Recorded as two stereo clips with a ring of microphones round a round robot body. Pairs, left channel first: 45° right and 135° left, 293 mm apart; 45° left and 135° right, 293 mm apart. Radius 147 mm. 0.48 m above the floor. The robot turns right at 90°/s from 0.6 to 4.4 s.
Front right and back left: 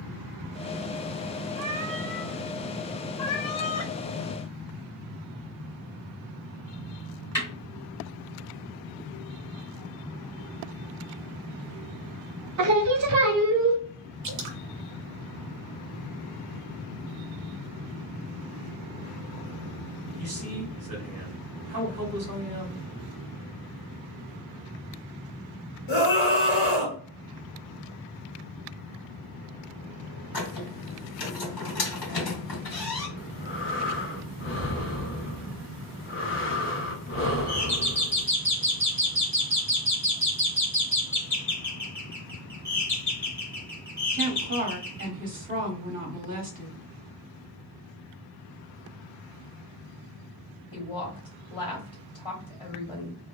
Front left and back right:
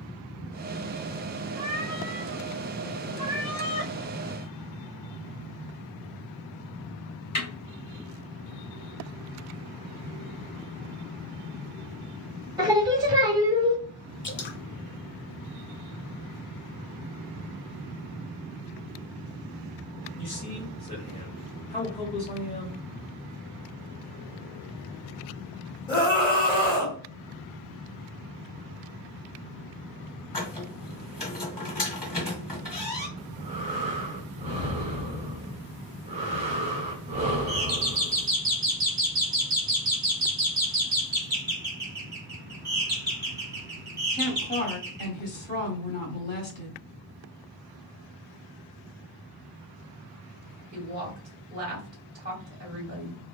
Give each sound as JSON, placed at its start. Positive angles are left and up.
{"t": 1.6, "sound": "a cat meowing", "azimuth_deg": 145, "distance_m": 0.7}
{"t": 7.3, "sound": "a snare drum", "azimuth_deg": 35, "distance_m": 1.7}
{"t": 12.6, "sound": "singing", "azimuth_deg": 150, "distance_m": 0.7}
{"t": 14.2, "sound": "dripping", "azimuth_deg": 100, "distance_m": 0.5}
{"t": 20.2, "sound": "a man speaking", "azimuth_deg": 95, "distance_m": 1.3}
{"t": 25.9, "sound": "a scream", "azimuth_deg": -25, "distance_m": 1.8}
{"t": 30.3, "sound": "a squeak", "azimuth_deg": -35, "distance_m": 1.6}
{"t": 33.2, "sound": "breathing", "azimuth_deg": -75, "distance_m": 1.1}
{"t": 37.5, "sound": "a doorbell", "azimuth_deg": -125, "distance_m": 1.4}
{"t": 44.1, "sound": "a woman speaking", "azimuth_deg": 95, "distance_m": 0.9}
{"t": 50.7, "sound": "a woman speaking", "azimuth_deg": -105, "distance_m": 1.4}